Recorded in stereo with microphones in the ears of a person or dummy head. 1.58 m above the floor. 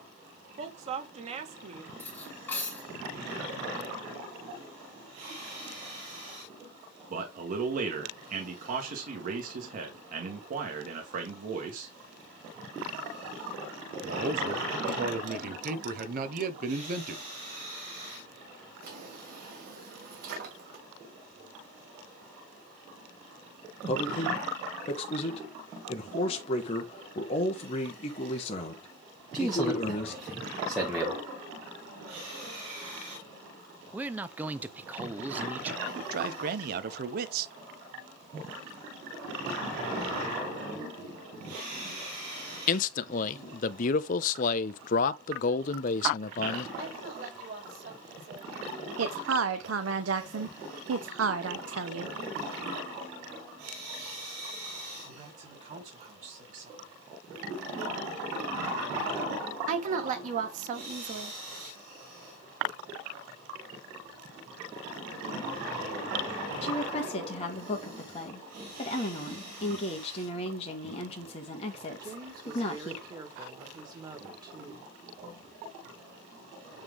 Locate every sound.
0.6 s a woman speaking: 40° right (ahead or behind), 1.4 m
2.0 s cutlery clinking: 15° left (ahead or behind), 3.5 m
7.1 s a man speaking: 50° right (ahead or behind), 1.4 m
14.0 s a man speaking: 50° right (ahead or behind), 1.2 m
18.8 s a drawer: 50° right (ahead or behind), 2 m
23.9 s a man speaking: 35° left (ahead or behind), 1.3 m
29.3 s a man speaking: 5° right (ahead or behind), 1.8 m
33.9 s a man speaking: 10° right (ahead or behind), 0.7 m
35.9 s a man speaking: 55° right (ahead or behind), 1.0 m
42.7 s a man speaking: 45° left (ahead or behind), 0.6 m
46.8 s a woman speaking: 55° right (ahead or behind), 5.5 m
49.0 s a woman speaking: 85° right, 0.9 m
55.0 s a man speaking: 40° right (ahead or behind), 3.5 m
59.7 s a woman speaking: 45° right (ahead or behind), 1.4 m
66.6 s a woman speaking: 35° left (ahead or behind), 1.8 m
72.0 s a woman speaking: 25° right (ahead or behind), 1.5 m